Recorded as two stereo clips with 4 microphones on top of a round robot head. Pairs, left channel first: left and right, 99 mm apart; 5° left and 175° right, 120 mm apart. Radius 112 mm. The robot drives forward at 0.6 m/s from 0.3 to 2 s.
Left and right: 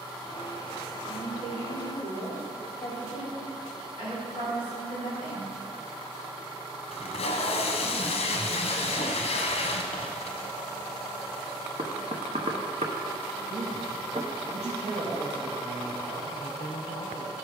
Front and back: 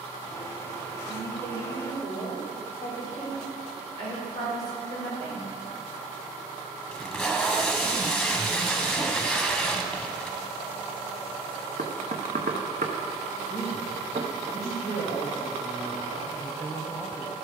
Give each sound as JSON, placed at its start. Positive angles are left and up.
{"t": 1.1, "sound": "a woman speaking", "azimuth_deg": -130, "distance_m": 5.0}
{"t": 6.9, "sound": "tape being pulled", "azimuth_deg": 90, "distance_m": 0.9}
{"t": 11.8, "sound": "knocking", "azimuth_deg": -140, "distance_m": 0.7}
{"t": 13.5, "sound": "a man speaking", "azimuth_deg": -80, "distance_m": 2.5}
{"t": 16.4, "sound": "a woman speaking", "azimuth_deg": 75, "distance_m": 0.7}